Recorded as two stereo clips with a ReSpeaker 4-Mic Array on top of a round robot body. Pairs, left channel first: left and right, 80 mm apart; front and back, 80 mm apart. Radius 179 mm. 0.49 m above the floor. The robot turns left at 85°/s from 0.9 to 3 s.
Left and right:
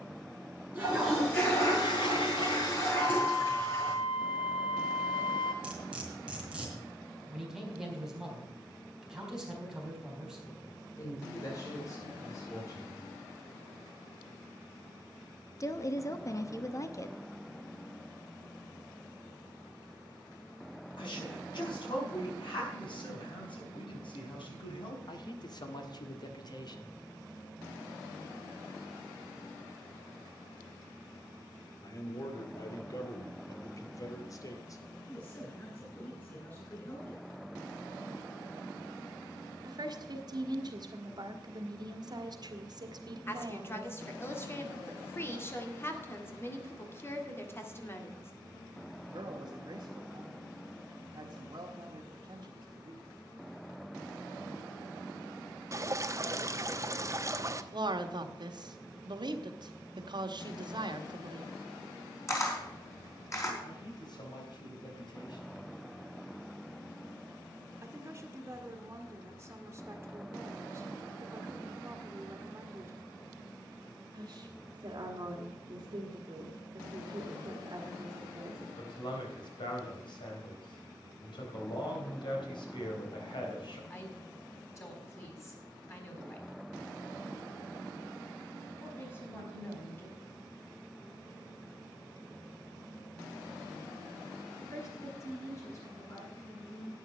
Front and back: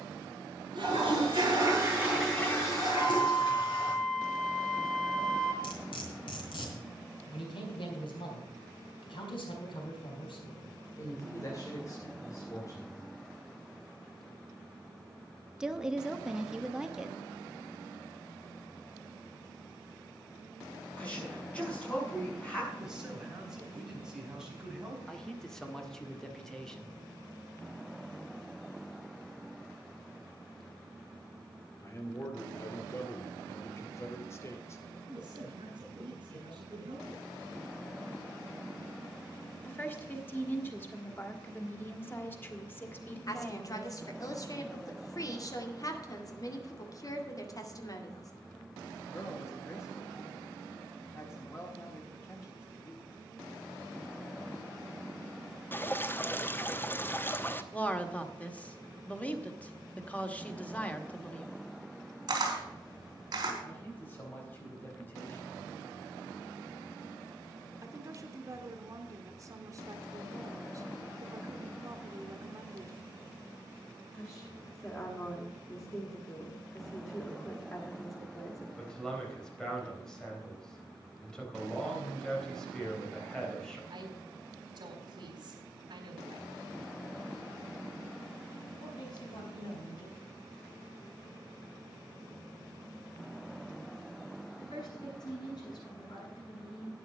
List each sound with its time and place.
0.7 s a toilet flushing: 155° right, 6.5 m; by 3.9 s 25° left, 6.5 m
2.9 s a flute: 85° left, 1.1 m; by 5.5 s 80° left, 1.1 m
5.6 s cutlery clinking: 10° right, 4 m
7.3 s a man speaking: 5° right, 4 m
11.0 s a man speaking: 45° left, 3 m
15.6 s a woman speaking: 100° left, 1.3 m
21.0 s a woman speaking: 75° left, 6 m
22.7 s a man speaking: 100° left, 4 m
25.1 s a man speaking: 85° left, 2 m
31.8 s a man speaking: 55° left, 2.5 m
35.1 s a man speaking: 155° left, 4.5 m
39.6 s a woman speaking: 65° right, 2 m
43.3 s a woman speaking: 35° left, 2.5 m
49.0 s a man speaking: 55° right, 1.9 m
55.7 s dripping: 55° right, 1.1 m
57.7 s a man speaking: 70° right, 1.5 m
62.3 s a camera shutter: 145° left, 3.5 m
63.6 s a man speaking: 65° left, 4.5 m
67.8 s a woman speaking: 140° right, 1.5 m
74.1 s a woman speaking: 55° right, 2.5 m
78.8 s a man speaking: 85° left, 4.5 m
83.9 s a woman speaking: 150° left, 4 m
88.8 s a woman speaking: 30° left, 5 m
94.6 s a woman speaking: 35° left, 7.5 m